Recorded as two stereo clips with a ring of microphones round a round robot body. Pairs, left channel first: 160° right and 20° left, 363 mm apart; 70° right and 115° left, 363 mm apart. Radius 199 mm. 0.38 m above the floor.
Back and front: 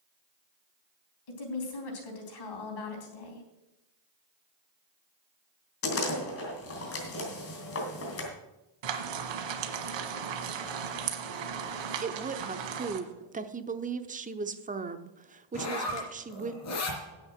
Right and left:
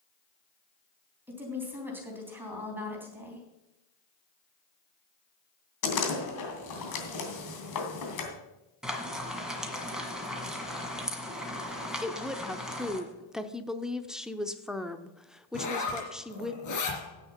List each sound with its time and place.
1.3 s a woman speaking: 165° right, 3.5 m
5.8 s a door slam: 105° right, 3 m
8.8 s frying: 25° left, 1.6 m
12.0 s a woman speaking: 25° left, 0.9 m
15.5 s a zipper: 110° right, 3.5 m